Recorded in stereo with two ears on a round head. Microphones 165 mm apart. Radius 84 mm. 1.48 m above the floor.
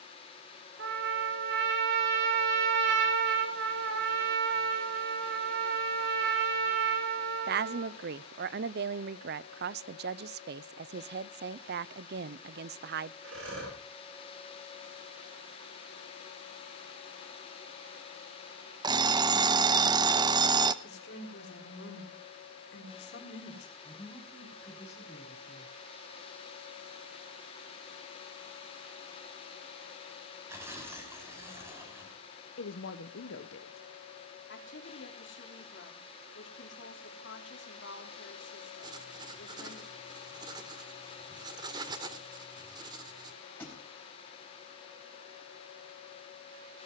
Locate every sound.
0.8 s a trumpet: 70° right (ahead or behind), 3 m
7.5 s a woman speaking: 60° right (ahead or behind), 0.5 m
13.2 s breathing: 85° right, 8.5 m
18.8 s an alarm clock: 25° right (ahead or behind), 0.7 m
20.8 s a woman speaking: 60° left (ahead or behind), 4 m
23.8 s a woman speaking: 35° left (ahead or behind), 5 m
30.5 s tearing paper: 15° right (ahead or behind), 6 m
32.6 s a woman speaking: 75° left (ahead or behind), 0.8 m
34.5 s a woman speaking: 65° left (ahead or behind), 3.5 m
38.8 s writing: 25° right (ahead or behind), 1.3 m
43.6 s a thud: 10° left (ahead or behind), 6 m